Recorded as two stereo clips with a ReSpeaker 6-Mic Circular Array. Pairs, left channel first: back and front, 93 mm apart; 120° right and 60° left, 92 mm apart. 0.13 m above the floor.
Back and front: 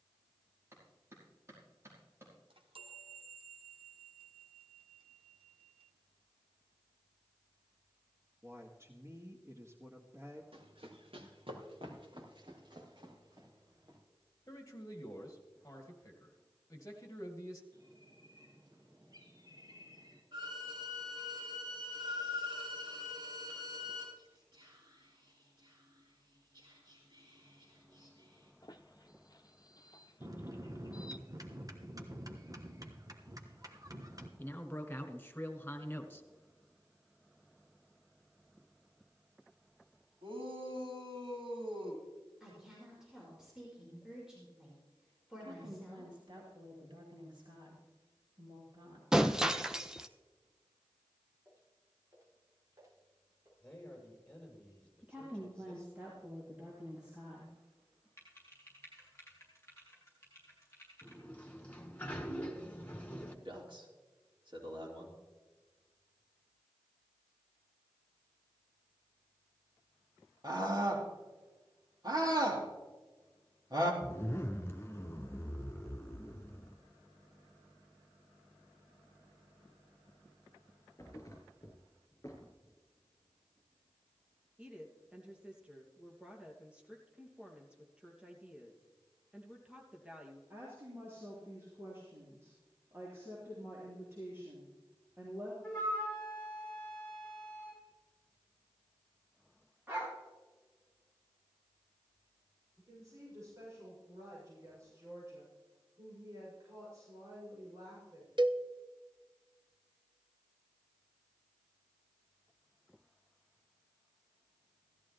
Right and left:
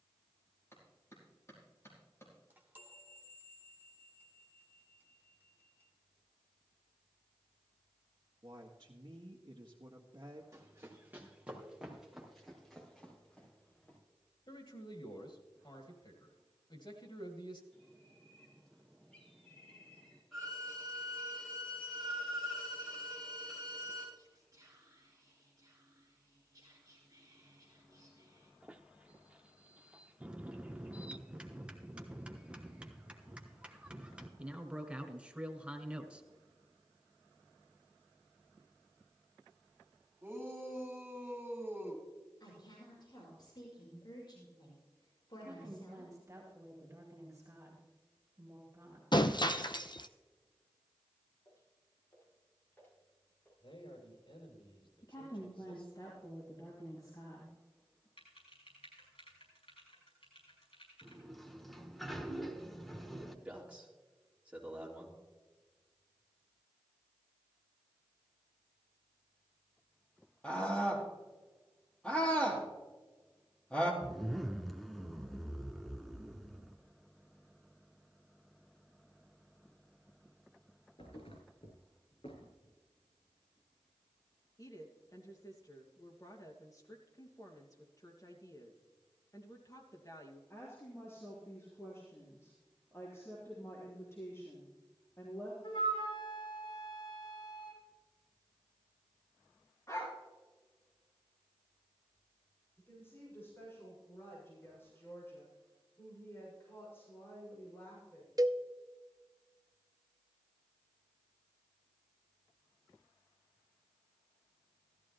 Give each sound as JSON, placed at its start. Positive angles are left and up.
{"t": 0.7, "sound": "a clap", "azimuth_deg": -60, "distance_m": 5.0}
{"t": 2.5, "sound": "a chime", "azimuth_deg": -10, "distance_m": 1.2}
{"t": 8.4, "sound": "a woman speaking", "azimuth_deg": 45, "distance_m": 1.8}
{"t": 10.5, "sound": "running footsteps", "azimuth_deg": 0, "distance_m": 3.0}
{"t": 14.5, "sound": "a man speaking", "azimuth_deg": -130, "distance_m": 2.0}
{"t": 17.7, "sound": "a bird", "azimuth_deg": -35, "distance_m": 5.0}
{"t": 20.3, "sound": "a violin", "azimuth_deg": -30, "distance_m": 7.0}
{"t": 24.2, "sound": "whispering", "azimuth_deg": 15, "distance_m": 3.0}
{"t": 28.6, "sound": "a squeak", "azimuth_deg": 135, "distance_m": 0.7}
{"t": 30.2, "sound": "a bell", "azimuth_deg": -10, "distance_m": 1.2}
{"t": 34.4, "sound": "a man speaking", "azimuth_deg": 125, "distance_m": 1.3}
{"t": 40.2, "sound": "a shout", "azimuth_deg": -5, "distance_m": 5.5}
{"t": 42.4, "sound": "a woman speaking", "azimuth_deg": -85, "distance_m": 5.5}
{"t": 45.3, "sound": "a woman speaking", "azimuth_deg": 10, "distance_m": 3.5}
{"t": 49.1, "sound": "breaking glass", "azimuth_deg": -85, "distance_m": 0.6}
{"t": 51.5, "sound": "footsteps", "azimuth_deg": -70, "distance_m": 5.5}
{"t": 53.6, "sound": "a man speaking", "azimuth_deg": -105, "distance_m": 6.0}
{"t": 55.0, "sound": "a woman speaking", "azimuth_deg": -75, "distance_m": 4.0}
{"t": 58.2, "sound": "typing on a keyboard", "azimuth_deg": -115, "distance_m": 5.5}
{"t": 61.0, "sound": "a sliding door", "azimuth_deg": 145, "distance_m": 1.5}
{"t": 63.5, "sound": "a man speaking", "azimuth_deg": -15, "distance_m": 4.0}
{"t": 70.4, "sound": "a scream", "azimuth_deg": -40, "distance_m": 4.0}
{"t": 74.0, "sound": "a zipper", "azimuth_deg": 150, "distance_m": 1.0}
{"t": 81.0, "sound": "a thud", "azimuth_deg": -125, "distance_m": 4.0}
{"t": 84.6, "sound": "a woman speaking", "azimuth_deg": -75, "distance_m": 2.5}
{"t": 90.5, "sound": "a woman speaking", "azimuth_deg": -60, "distance_m": 3.5}
{"t": 95.6, "sound": "a flute", "azimuth_deg": -100, "distance_m": 6.0}
{"t": 99.9, "sound": "a dog barking", "azimuth_deg": -65, "distance_m": 5.0}
{"t": 102.8, "sound": "a woman speaking", "azimuth_deg": -55, "distance_m": 7.0}
{"t": 108.4, "sound": "a cowbell", "azimuth_deg": 15, "distance_m": 0.6}